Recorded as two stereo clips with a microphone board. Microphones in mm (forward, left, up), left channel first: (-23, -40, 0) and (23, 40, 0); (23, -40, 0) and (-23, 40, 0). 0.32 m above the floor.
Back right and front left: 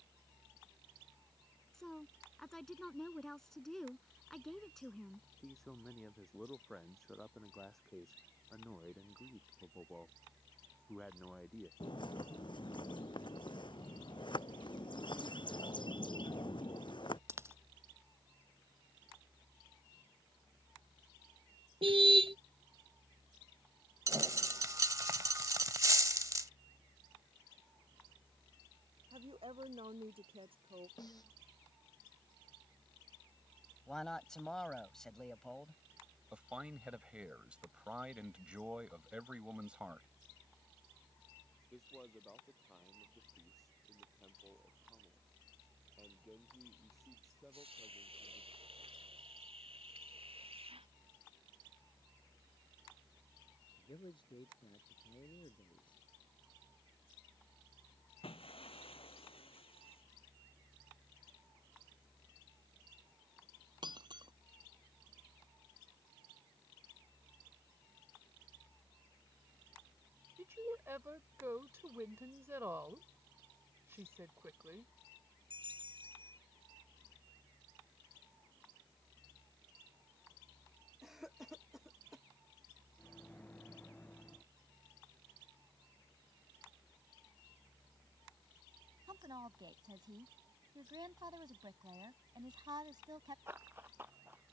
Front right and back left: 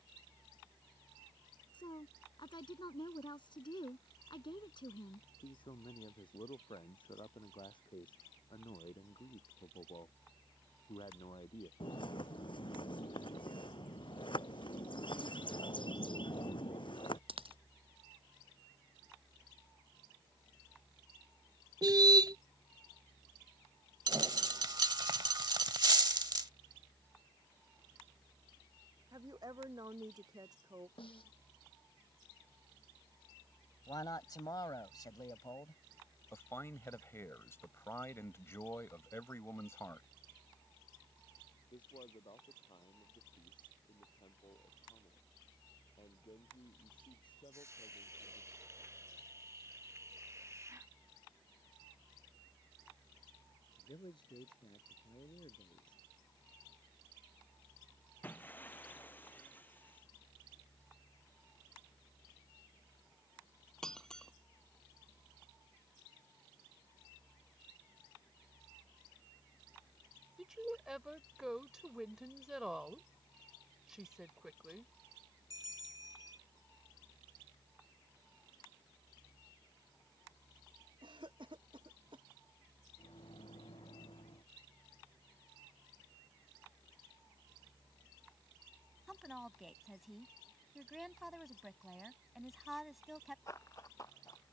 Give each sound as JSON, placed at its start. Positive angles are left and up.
{"t": 1.7, "sound": "a woman speaking", "azimuth_deg": -35}
{"t": 5.4, "sound": "a man speaking", "azimuth_deg": -35}
{"t": 11.8, "sound": "a bird", "azimuth_deg": -85}
{"t": 17.3, "sound": "a dropped coin", "azimuth_deg": 125}
{"t": 21.8, "sound": "a car horn", "azimuth_deg": 75}
{"t": 24.1, "sound": "a dropped coin", "azimuth_deg": 100}
{"t": 29.1, "sound": "a woman speaking", "azimuth_deg": 75}
{"t": 31.0, "sound": "a snare drum", "azimuth_deg": -75}
{"t": 33.9, "sound": "a man speaking", "azimuth_deg": -35}
{"t": 36.3, "sound": "a man speaking", "azimuth_deg": -15}
{"t": 41.7, "sound": "a man speaking", "azimuth_deg": -30}
{"t": 47.5, "sound": "a hiss", "azimuth_deg": 60}
{"t": 53.8, "sound": "a man speaking", "azimuth_deg": -90}
{"t": 58.2, "sound": "breaking glass", "azimuth_deg": -130}
{"t": 63.8, "sound": "breaking glass", "azimuth_deg": 25}
{"t": 70.4, "sound": "a woman speaking", "azimuth_deg": 45}
{"t": 75.5, "sound": "a bell", "azimuth_deg": 75}
{"t": 81.0, "sound": "a cough", "azimuth_deg": 145}
{"t": 83.0, "sound": "a microwave", "azimuth_deg": -50}
{"t": 89.1, "sound": "a woman speaking", "azimuth_deg": 30}
{"t": 93.5, "sound": "running footsteps", "azimuth_deg": -5}